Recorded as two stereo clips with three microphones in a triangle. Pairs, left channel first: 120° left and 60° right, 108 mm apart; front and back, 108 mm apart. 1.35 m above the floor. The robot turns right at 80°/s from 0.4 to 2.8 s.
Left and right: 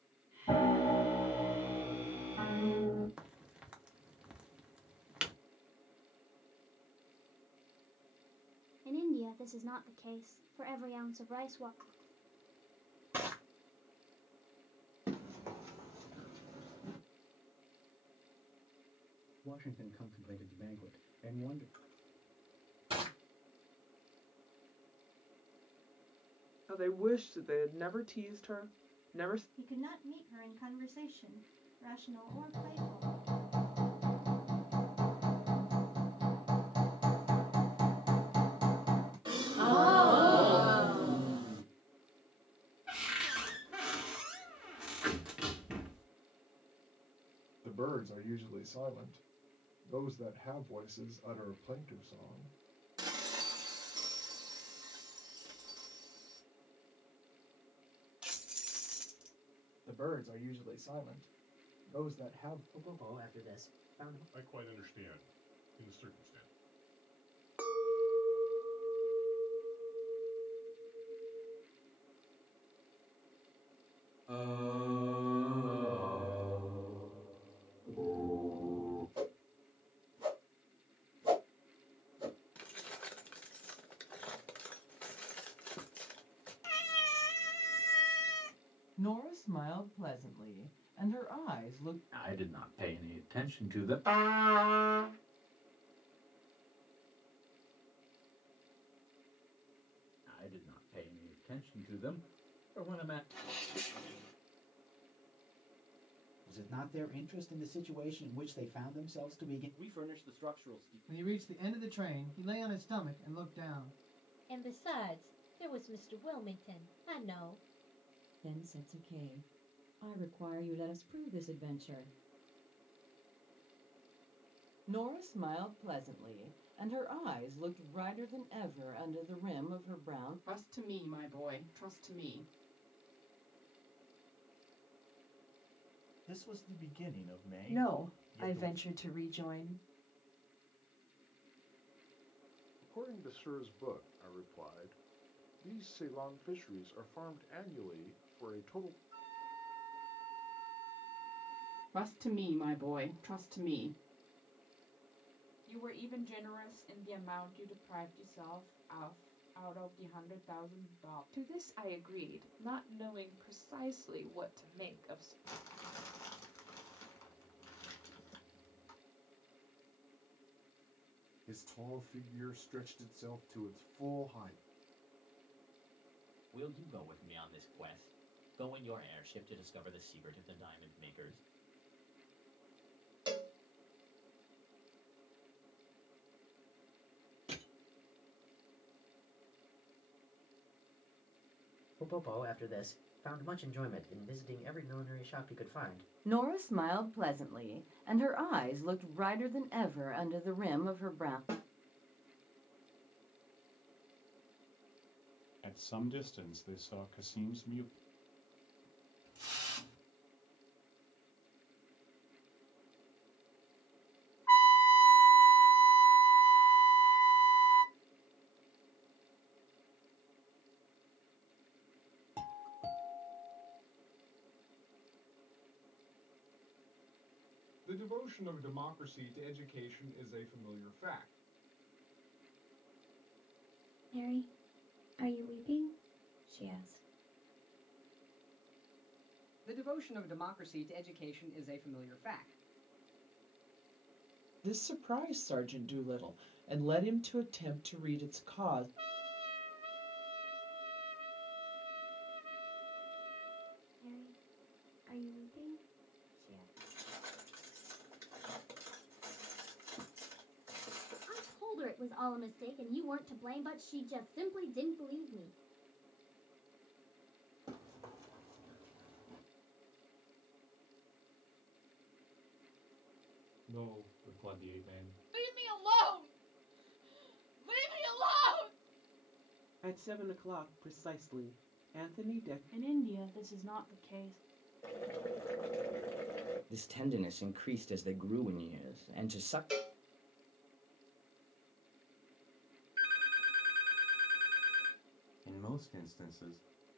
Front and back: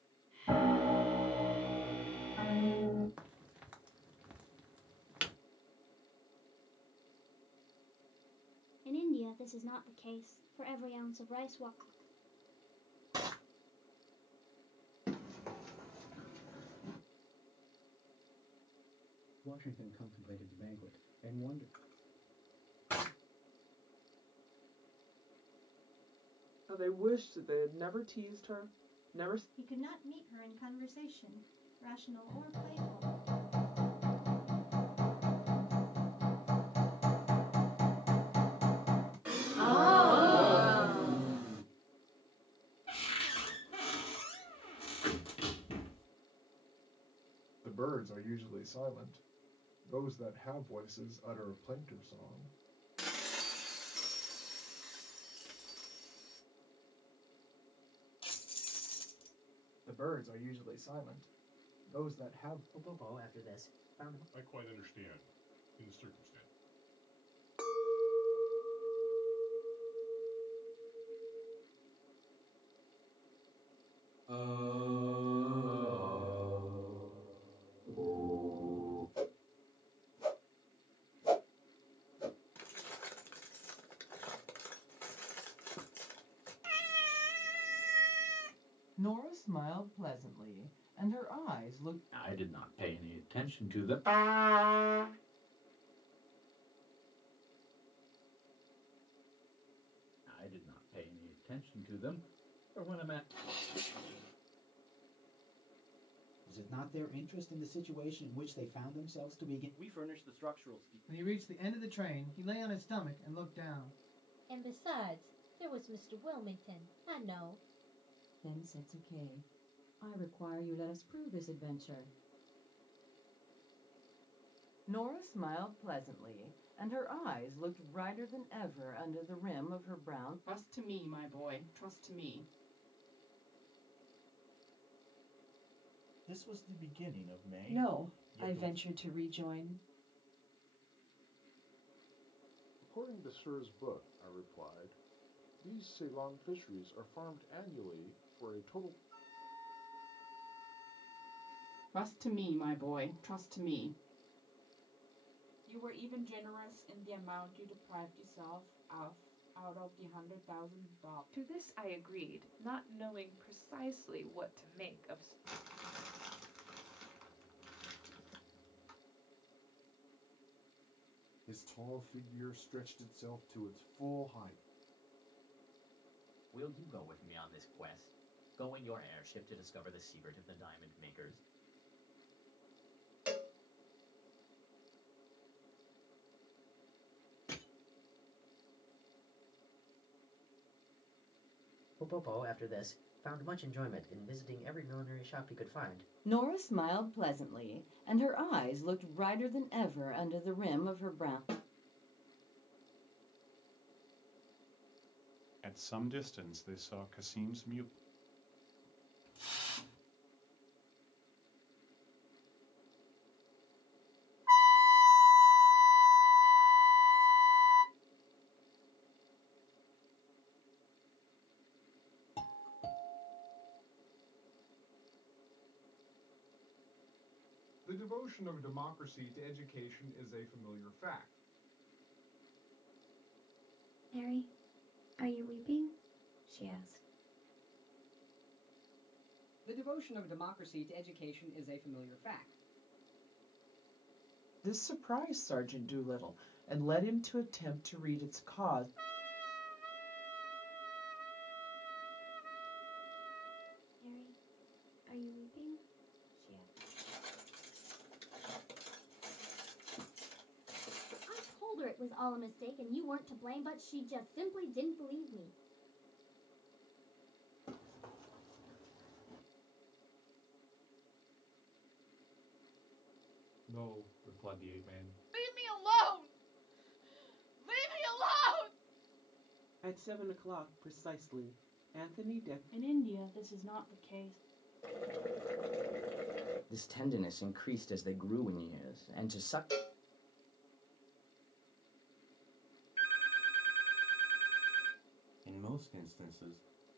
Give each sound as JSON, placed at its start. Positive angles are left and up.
{"t": 0.5, "sound": "a piano", "azimuth_deg": 140, "distance_m": 1.8}
{"t": 3.2, "sound": "a crack", "azimuth_deg": -125, "distance_m": 0.7}
{"t": 8.8, "sound": "a woman speaking", "azimuth_deg": 0, "distance_m": 0.6}
{"t": 11.8, "sound": "crushing", "azimuth_deg": -130, "distance_m": 0.8}
{"t": 15.1, "sound": "running footsteps", "azimuth_deg": -110, "distance_m": 1.5}
{"t": 19.4, "sound": "a man speaking", "azimuth_deg": 30, "distance_m": 0.9}
{"t": 21.7, "sound": "crushing", "azimuth_deg": -70, "distance_m": 1.6}
{"t": 26.7, "sound": "a woman speaking", "azimuth_deg": -140, "distance_m": 0.6}
{"t": 29.6, "sound": "a woman speaking", "azimuth_deg": 5, "distance_m": 1.2}
{"t": 32.3, "sound": "hammering", "azimuth_deg": -15, "distance_m": 1.6}
{"t": 39.2, "sound": "a gasp", "azimuth_deg": -100, "distance_m": 1.0}
{"t": 42.9, "sound": "a cupboard door", "azimuth_deg": 20, "distance_m": 0.8}
{"t": 47.6, "sound": "a man speaking", "azimuth_deg": -70, "distance_m": 1.0}
{"t": 53.0, "sound": "dishes clattering", "azimuth_deg": -95, "distance_m": 0.6}
{"t": 58.2, "sound": "keys jangling", "azimuth_deg": 20, "distance_m": 0.5}
{"t": 59.9, "sound": "a man speaking", "azimuth_deg": -35, "distance_m": 1.2}
{"t": 62.7, "sound": "a man speaking", "azimuth_deg": -65, "distance_m": 1.1}
{"t": 64.3, "sound": "a man speaking", "azimuth_deg": -15, "distance_m": 1.4}
{"t": 67.6, "sound": "a clink", "azimuth_deg": -115, "distance_m": 0.6}
{"t": 74.3, "sound": "singing", "azimuth_deg": -140, "distance_m": 0.6}
{"t": 79.2, "sound": "a whoosh", "azimuth_deg": -35, "distance_m": 1.7}
{"t": 82.5, "sound": "keys jangling", "azimuth_deg": 55, "distance_m": 0.6}
{"t": 86.6, "sound": "a cat meowing", "azimuth_deg": 135, "distance_m": 0.7}
{"t": 89.0, "sound": "a woman speaking", "azimuth_deg": 60, "distance_m": 1.1}
{"t": 92.1, "sound": "a man speaking", "azimuth_deg": -5, "distance_m": 0.9}
{"t": 94.0, "sound": "a trumpet", "azimuth_deg": -120, "distance_m": 1.0}
{"t": 100.3, "sound": "a man speaking", "azimuth_deg": 40, "distance_m": 0.9}
{"t": 103.3, "sound": "a sneeze", "azimuth_deg": 40, "distance_m": 0.6}
{"t": 106.5, "sound": "a man speaking", "azimuth_deg": 15, "distance_m": 1.1}
{"t": 109.8, "sound": "a man speaking", "azimuth_deg": -105, "distance_m": 0.5}
{"t": 111.1, "sound": "a man speaking", "azimuth_deg": -20, "distance_m": 1.7}
{"t": 114.5, "sound": "a woman speaking", "azimuth_deg": 145, "distance_m": 0.5}
{"t": 118.4, "sound": "a woman speaking", "azimuth_deg": -50, "distance_m": 0.6}
{"t": 124.9, "sound": "a woman speaking", "azimuth_deg": -70, "distance_m": 0.6}
{"t": 130.5, "sound": "a woman speaking", "azimuth_deg": -10, "distance_m": 1.3}
{"t": 136.3, "sound": "a man speaking", "azimuth_deg": -165, "distance_m": 0.9}
{"t": 137.7, "sound": "a woman speaking", "azimuth_deg": 180, "distance_m": 0.7}
{"t": 142.8, "sound": "a man speaking", "azimuth_deg": 40, "distance_m": 0.5}
{"t": 149.1, "sound": "a flute", "azimuth_deg": -40, "distance_m": 1.6}
{"t": 151.9, "sound": "a woman speaking", "azimuth_deg": -30, "distance_m": 1.0}
{"t": 155.7, "sound": "a woman speaking", "azimuth_deg": 165, "distance_m": 0.8}
{"t": 161.3, "sound": "a woman speaking", "azimuth_deg": -105, "distance_m": 0.7}
{"t": 165.4, "sound": "crumpling", "azimuth_deg": 95, "distance_m": 1.1}
{"t": 171.5, "sound": "a man speaking", "azimuth_deg": 5, "distance_m": 0.6}
{"t": 176.5, "sound": "a man speaking", "azimuth_deg": -50, "distance_m": 0.8}
{"t": 183.3, "sound": "a cowbell", "azimuth_deg": -100, "distance_m": 0.7}
{"t": 187.5, "sound": "crushing", "azimuth_deg": -65, "distance_m": 1.1}
{"t": 192.0, "sound": "a man speaking", "azimuth_deg": 45, "distance_m": 1.0}
{"t": 196.2, "sound": "a woman speaking", "azimuth_deg": 10, "distance_m": 0.6}
{"t": 201.5, "sound": "a snare drum", "azimuth_deg": 0, "distance_m": 1.1}
{"t": 205.6, "sound": "a man speaking", "azimuth_deg": 90, "distance_m": 0.6}
{"t": 207.9, "sound": "a splash", "azimuth_deg": -25, "distance_m": 1.9}
{"t": 214.5, "sound": "a trumpet", "azimuth_deg": 165, "distance_m": 0.7}
{"t": 222.4, "sound": "a doorbell", "azimuth_deg": 10, "distance_m": 0.9}
{"t": 227.9, "sound": "a man speaking", "azimuth_deg": -60, "distance_m": 1.2}
{"t": 234.1, "sound": "a woman speaking", "azimuth_deg": -90, "distance_m": 1.3}
{"t": 239.7, "sound": "a man speaking", "azimuth_deg": 25, "distance_m": 1.0}
{"t": 244.6, "sound": "a woman speaking", "azimuth_deg": -60, "distance_m": 0.7}
{"t": 249.0, "sound": "a trumpet", "azimuth_deg": -75, "distance_m": 0.9}
{"t": 254.0, "sound": "a woman speaking", "azimuth_deg": 5, "distance_m": 1.0}
{"t": 256.8, "sound": "keys jangling", "azimuth_deg": 0, "distance_m": 1.4}
{"t": 261.3, "sound": "a woman speaking", "azimuth_deg": -20, "distance_m": 1.7}
{"t": 267.7, "sound": "running footsteps", "azimuth_deg": -25, "distance_m": 2.0}
{"t": 273.7, "sound": "a man speaking", "azimuth_deg": -80, "distance_m": 1.1}
{"t": 275.3, "sound": "a shout", "azimuth_deg": -95, "distance_m": 0.8}
{"t": 279.8, "sound": "a woman speaking", "azimuth_deg": -120, "distance_m": 0.6}
{"t": 282.7, "sound": "a woman speaking", "azimuth_deg": 5, "distance_m": 0.7}
{"t": 284.8, "sound": "boiling", "azimuth_deg": 60, "distance_m": 0.8}
{"t": 286.7, "sound": "a man speaking", "azimuth_deg": -45, "distance_m": 0.5}
{"t": 289.7, "sound": "a cowbell", "azimuth_deg": 20, "distance_m": 0.8}
{"t": 293.0, "sound": "a phone ringing", "azimuth_deg": -20, "distance_m": 1.5}
{"t": 295.4, "sound": "a man speaking", "azimuth_deg": 170, "distance_m": 0.6}